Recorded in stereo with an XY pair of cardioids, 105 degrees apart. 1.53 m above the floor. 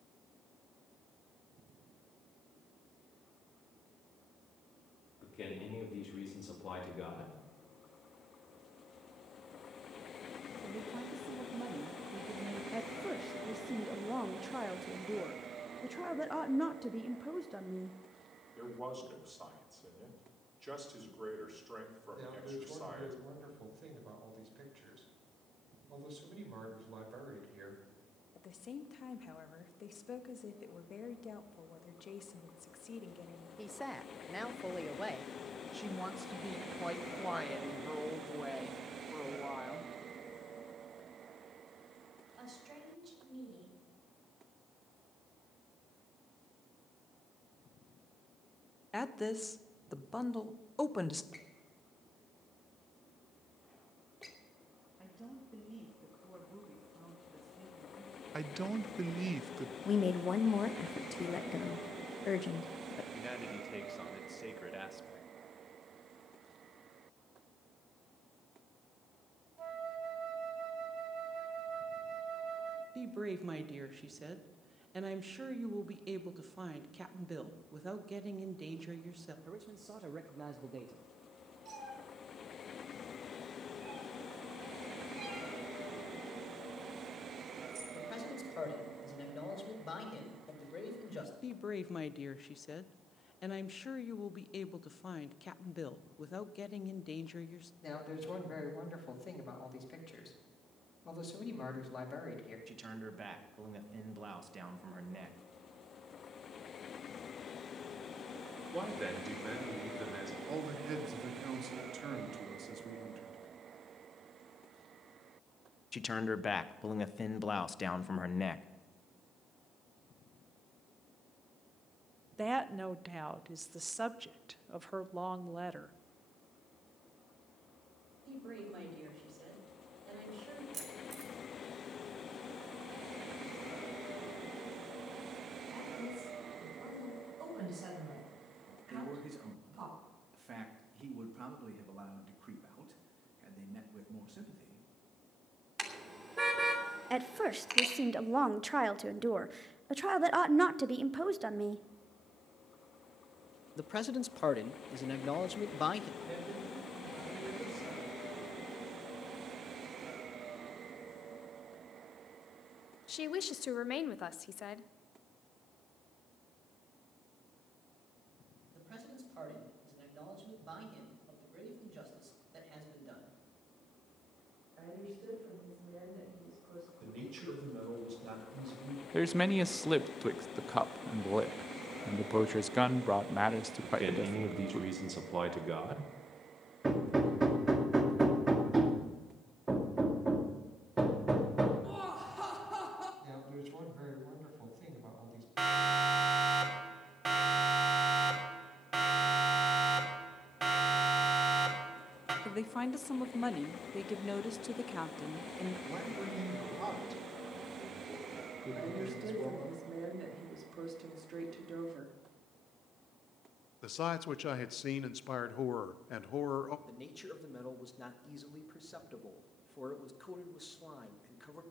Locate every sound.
5.2 s a man speaking: 60° left, 4 m; by 7.4 s 50° left, 2.5 m
10.6 s a woman speaking: 35° right, 1.0 m
12.7 s a woman speaking: 5° right, 0.7 m
18.6 s a man speaking: 15° right, 4.5 m
22.1 s a man speaking: 55° right, 6.5 m
28.4 s a woman speaking: 55° left, 1.6 m
33.6 s a woman speaking: 5° left, 0.8 m
35.7 s a woman speaking: straight ahead, 1.6 m
42.4 s a woman speaking: 50° right, 8 m
48.9 s a woman speaking: 15° left, 0.9 m
51.3 s a squeak: 5° left, 2.5 m
55.0 s a man speaking: 15° right, 2.5 m
58.3 s a man speaking: 25° right, 0.5 m
59.9 s a woman speaking: 45° left, 0.7 m
63.1 s a man speaking: 5° right, 1.4 m
69.6 s a flute: 65° right, 1.7 m
73.0 s a woman speaking: 25° right, 1.7 m
79.5 s a man speaking: 35° right, 1.0 m
81.7 s a cat meowing: 55° right, 7.5 m
87.9 s a man speaking: 40° left, 4.5 m
91.4 s a woman speaking: 40° left, 0.8 m
97.8 s a man speaking: 45° left, 4 m
102.7 s a man speaking: 40° right, 2 m
108.7 s a man speaking: 20° right, 3.5 m
110.5 s a man speaking: 60° right, 2 m
115.9 s a man speaking: 35° left, 0.9 m
122.4 s a woman speaking: 15° right, 0.7 m
128.2 s a woman speaking: 60° right, 7.5 m
130.7 s keys jangling: 55° right, 4 m
135.7 s a woman speaking: 70° right, 8 m
138.9 s a man speaking: 50° right, 1.9 m
145.8 s a car horn: 15° right, 2.5 m
147.1 s a woman speaking: 15° right, 0.8 m
153.8 s a man speaking: 45° left, 0.5 m
156.2 s a woman speaking: 30° right, 5.5 m
163.1 s a woman speaking: 65° left, 0.6 m
168.7 s a man speaking: 50° right, 8 m
174.8 s a woman speaking: 55° right, 8 m
177.0 s a man speaking: 65° right, 9 m
179.1 s a man speaking: straight ahead, 0.6 m
183.8 s a man speaking: 40° right, 1.5 m
186.8 s hammering: 20° right, 2.5 m
191.8 s laughter: 5° right, 4 m
193.2 s a man speaking: 40° right, 8 m
195.6 s a siren: 30° right, 4.5 m
202.4 s a woman speaking: 20° left, 0.6 m
205.8 s a man speaking: 20° right, 4 m
208.8 s a woman speaking: 60° right, 2.5 m
213.8 s a man speaking: 70° left, 0.7 m
216.9 s a man speaking: 15° left, 2 m